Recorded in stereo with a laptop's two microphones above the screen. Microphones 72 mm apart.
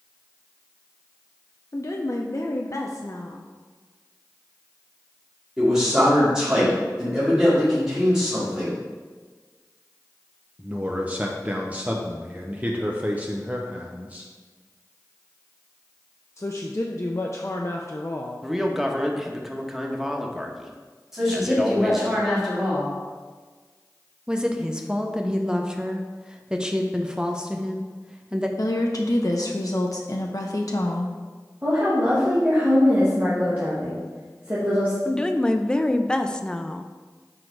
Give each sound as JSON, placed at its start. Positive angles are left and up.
{"t": 1.7, "sound": "a woman speaking", "side_deg": 50, "distance_m": 0.5}
{"t": 5.6, "sound": "a man speaking", "side_deg": -10, "distance_m": 2.0}
{"t": 10.6, "sound": "a man speaking", "side_deg": -20, "distance_m": 0.6}
{"t": 16.4, "sound": "a woman speaking", "side_deg": 45, "distance_m": 0.6}
{"t": 18.4, "sound": "a man speaking", "side_deg": -5, "distance_m": 1.1}
{"t": 21.1, "sound": "a woman speaking", "side_deg": -5, "distance_m": 3.0}
{"t": 24.3, "sound": "a woman speaking", "side_deg": -10, "distance_m": 0.6}
{"t": 28.6, "sound": "a woman speaking", "side_deg": 60, "distance_m": 0.7}
{"t": 31.6, "sound": "a woman speaking", "side_deg": -30, "distance_m": 1.3}
{"t": 35.0, "sound": "a woman speaking", "side_deg": 10, "distance_m": 0.5}